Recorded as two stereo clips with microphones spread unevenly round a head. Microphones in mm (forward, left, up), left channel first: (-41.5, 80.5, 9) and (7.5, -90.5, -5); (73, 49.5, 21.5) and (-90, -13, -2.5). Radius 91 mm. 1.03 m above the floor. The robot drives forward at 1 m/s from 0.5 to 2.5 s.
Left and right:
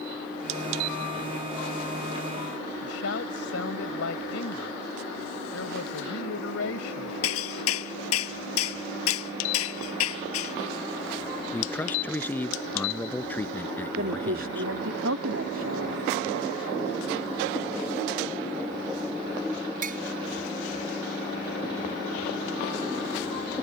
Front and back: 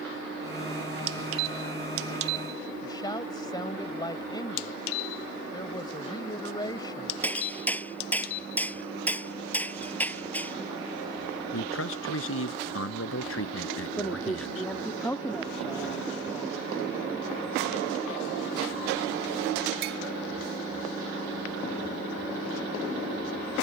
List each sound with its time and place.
2.8 s a woman speaking: 90° left
7.2 s hammering: 100° left
11.5 s a man speaking: 25° left
14.0 s a woman speaking: 60° right
19.8 s tapping: 120° right